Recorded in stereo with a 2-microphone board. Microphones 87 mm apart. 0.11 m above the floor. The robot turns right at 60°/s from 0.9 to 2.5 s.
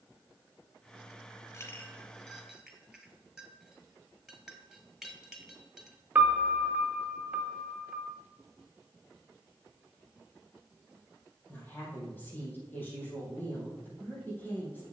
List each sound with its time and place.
1.5 s a clink: 40° left (ahead or behind), 1.4 m; by 6.0 s centre (ahead or behind), 1.4 m
6.2 s a piano: 20° right (ahead or behind), 0.8 m
11.5 s a woman speaking: 20° left (ahead or behind), 3.5 m